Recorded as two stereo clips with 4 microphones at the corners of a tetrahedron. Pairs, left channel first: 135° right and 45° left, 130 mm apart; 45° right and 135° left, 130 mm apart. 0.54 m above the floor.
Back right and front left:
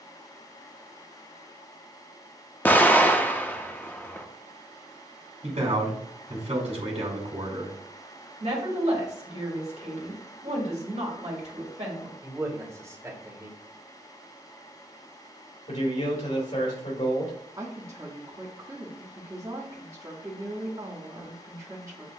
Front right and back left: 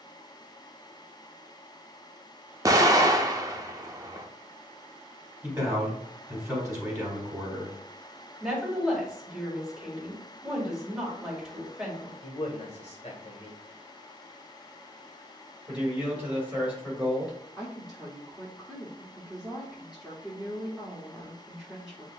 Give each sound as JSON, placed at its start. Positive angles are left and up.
{"t": 2.6, "sound": "an explosion", "azimuth_deg": 160, "distance_m": 0.6}
{"t": 5.4, "sound": "a man speaking", "azimuth_deg": 55, "distance_m": 2.0}
{"t": 8.4, "sound": "a woman speaking", "azimuth_deg": 55, "distance_m": 1.8}
{"t": 12.2, "sound": "a man speaking", "azimuth_deg": -20, "distance_m": 1.6}
{"t": 15.7, "sound": "a man speaking", "azimuth_deg": -145, "distance_m": 3.0}
{"t": 17.6, "sound": "a woman speaking", "azimuth_deg": 55, "distance_m": 1.1}